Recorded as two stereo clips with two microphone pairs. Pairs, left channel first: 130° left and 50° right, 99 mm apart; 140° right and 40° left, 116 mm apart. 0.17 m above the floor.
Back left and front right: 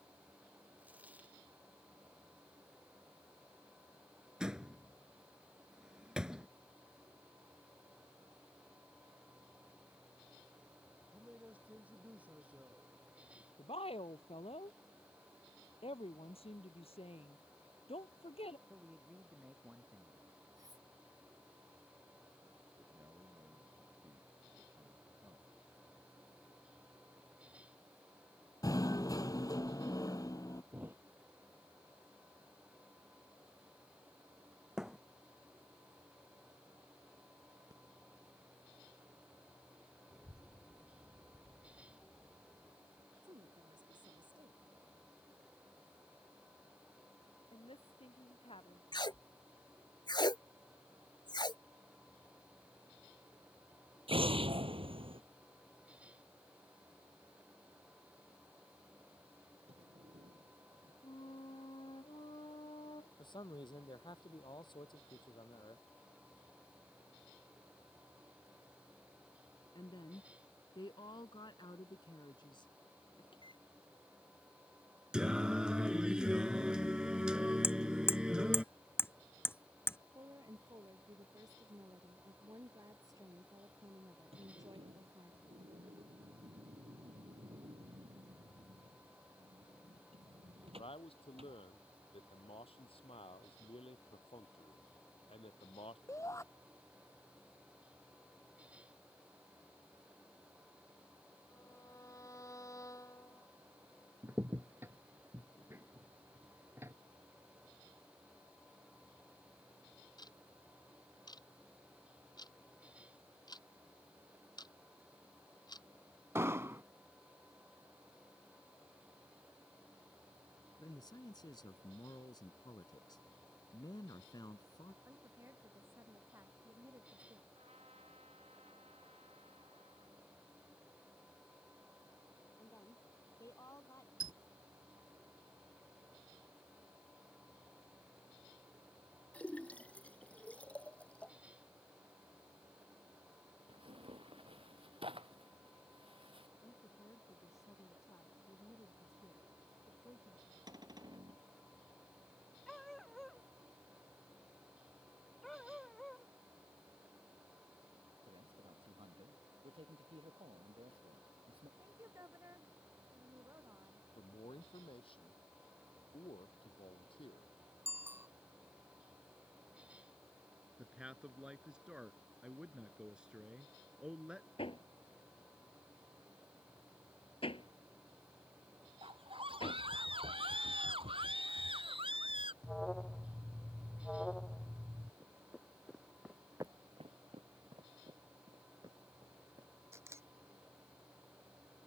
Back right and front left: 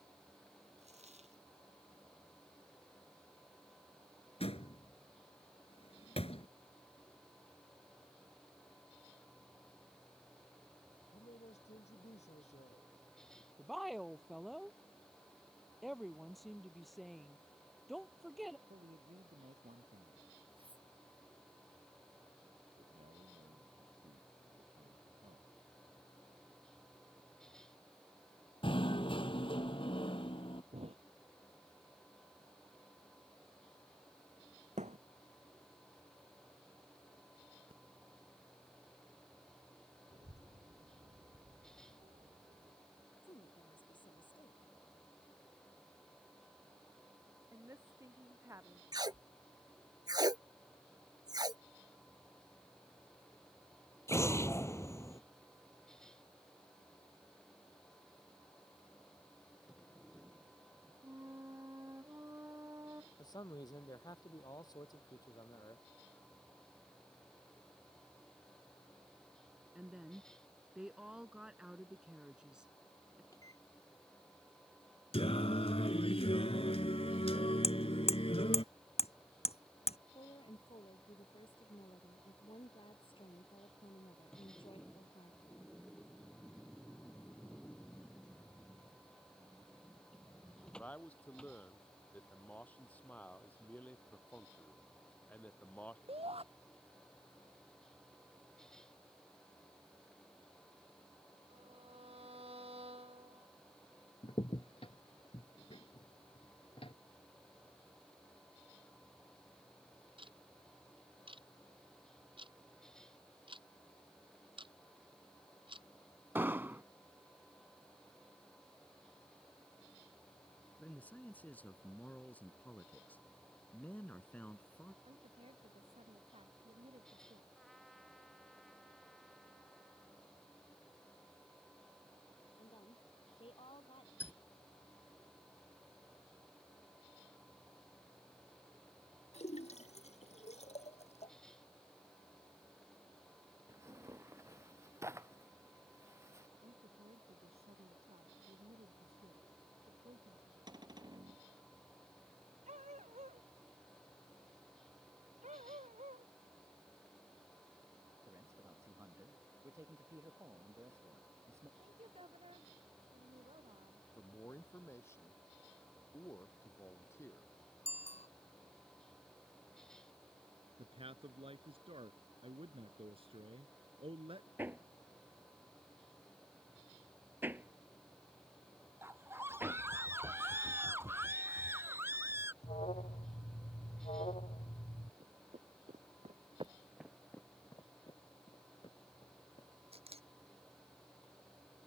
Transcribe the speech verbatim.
Goodbye, old fellow. Everyone seemed to be saying, don't forget it. So we agreed to make one thing. This stinking pattern. For some reason, there have to be all sorts of creatures on the earth. And then, they all got out of the carriages. I was to learn that the Martian smile is merely perfunctory, and that the Martian... In the sciences of morals and politics, men are found far... Unprepared for this sudden attack, he admitted defeat. And then, they all got... Unprepared for this sudden attack, he admitted defeat. The prison. We're taken to Peter Hall in Bristol. Thank you, Governor. And he wrote on. For more information or to volunteer. The path of life is dark. I would not go astray. Oh, let...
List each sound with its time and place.
0.8 s a dropped coin: 25° left
4.4 s a door slam: 135° right
11.1 s a man speaking: 125° right
13.6 s a woman speaking: 130° left
18.7 s a man speaking: 25° left
20.6 s cutlery clinking: straight ahead
22.8 s a man speaking: 15° left
28.6 s knocking: straight behind
30.7 s a thud: 20° left
34.8 s a thud: 35° left
37.7 s breathing: straight ahead
40.1 s a child speaking: 35° left
43.2 s a woman speaking: 95° right
47.5 s a woman speaking: 105° left
48.9 s tape being pulled: 90° left
54.1 s an explosion: 75° right
59.7 s a sliding door: 50° right
61.0 s a flute: 105° left
63.2 s a man speaking: 165° left
69.8 s a woman speaking: 120° left
73.3 s a microwave: 160° left
75.1 s singing: 130° right
77.6 s hammering: 165° right
80.2 s a woman speaking: 105° right
84.3 s a sliding door: 55° right
90.8 s a man speaking: 145° left
96.1 s a shout: 70° left
101.5 s a violin: 70° left
104.2 s a crack: 115° right
110.2 s ticking: 80° left
116.3 s an explosion: 10° right
120.8 s a man speaking: 150° left
125.0 s a woman speaking: 10° left
127.5 s a trumpet: 50° right
132.6 s a woman speaking: 175° right
134.2 s a squeak: 70° right
139.3 s a splash: 155° right
143.7 s tearing paper: 25° right
146.6 s a woman speaking: 70° left
150.7 s a cupboard door: 10° right
152.7 s a dog barking: 40° left
158.3 s a man speaking: 25° right
161.8 s a woman speaking: 10° left
164.2 s a man speaking: 155° left
167.8 s a bicycle bell: 120° right
170.8 s a man speaking: 25° left
174.6 s hammering: 110° left
179.0 s a scream: 30° right
182.6 s an alarm: 150° right
185.2 s footsteps: 55° left; by 189.7 s 100° right
189.9 s a camera shutter: 10° left